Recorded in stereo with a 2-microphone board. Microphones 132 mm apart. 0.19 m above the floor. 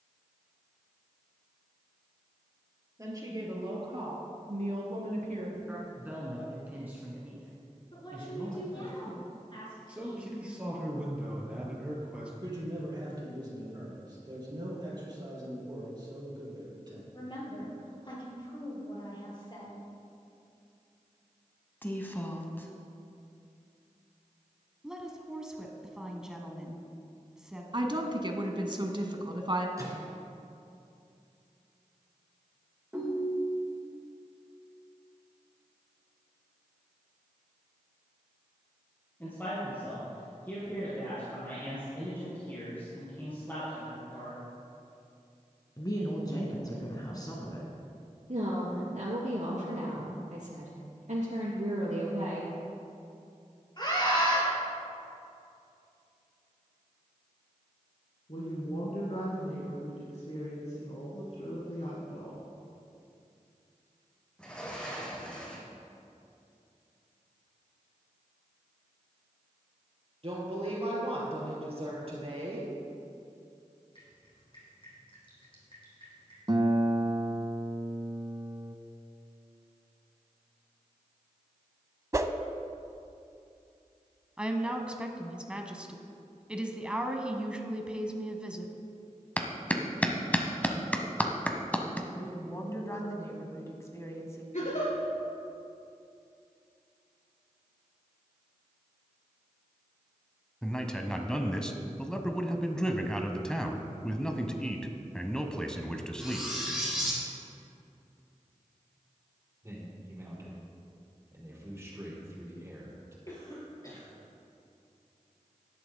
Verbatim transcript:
Then she gave a low call, and the old woman appeared. A sharp bell note had pinched from beneath. But what In a should we do moment, now? asked So Jean. Kitty sought her window and added her But you question. never have to listen to Ernest. There's no exercise in the world so good. Remember, I can prove what I have said. Default. Let us horsewhip the fine gentleman, said. I don't think it would have been so difficult if I. Inside himself, he appeared abashed by my aunt's indignant tears and came slouching to the car. Me and old Jenkins are going to have some of it. No, that will be all for now, I said, and turned wearily away. Will you wander around the neighborhood experiencing all the thrill of the outlaw? Don't believe I want any dessert today. I am now expecting his majesty. It is the hour he usually pays me a visit. Will you wander around the neighborhood experiencing... The knight had not done this, the leper would have been driven out of the town, with nothing to eat, and no place in which to sleep. Then he mounted, and they flew straight through the air.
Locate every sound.
3.0 s a woman speaking: 25° right (ahead or behind), 3.5 m; by 5.6 s 70° right (ahead or behind), 3 m
5.7 s a man speaking: 15° right (ahead or behind), 1.7 m
7.9 s a woman speaking: 40° left (ahead or behind), 3 m
9.9 s a man speaking: 10° right (ahead or behind), 3.5 m
12.4 s a man speaking: 30° right (ahead or behind), 5 m
17.1 s a woman speaking: 35° left (ahead or behind), 4 m
21.8 s a woman speaking: 15° left (ahead or behind), 1.1 m
24.8 s a woman speaking: 5° right (ahead or behind), 1.3 m
27.7 s a woman speaking: 35° right (ahead or behind), 1.3 m
29.8 s a microwave: 25° right (ahead or behind), 2 m
32.9 s a ringtone: 10° right (ahead or behind), 5 m
39.2 s a man speaking: 15° left (ahead or behind), 4 m
45.8 s a woman speaking: 30° left (ahead or behind), 1.7 m
48.3 s a woman speaking: 65° right (ahead or behind), 3 m
53.8 s a scream: 35° left (ahead or behind), 5 m
58.3 s a woman speaking: 55° left (ahead or behind), 2.5 m
64.4 s a sliding door: 5° left (ahead or behind), 2.5 m
70.2 s a woman speaking: 50° right (ahead or behind), 4 m
74.0 s dripping: 40° left (ahead or behind), 4 m
76.5 s a guitar: 35° right (ahead or behind), 0.8 m
82.1 s a whoosh: 25° right (ahead or behind), 0.6 m
84.4 s a woman speaking: 10° right (ahead or behind), 1.1 m
89.4 s a clap: 10° left (ahead or behind), 1.0 m
92.1 s a woman speaking: 20° left (ahead or behind), 1.7 m
94.5 s a giggle: 65° left (ahead or behind), 3.5 m
100.6 s a man speaking: 5° left (ahead or behind), 1.0 m
106.2 s cutlery clinking: 5° right (ahead or behind), 3.5 m
109.6 s a man speaking: 20° right (ahead or behind), 4.5 m
113.3 s a cough: 25° left (ahead or behind), 4 m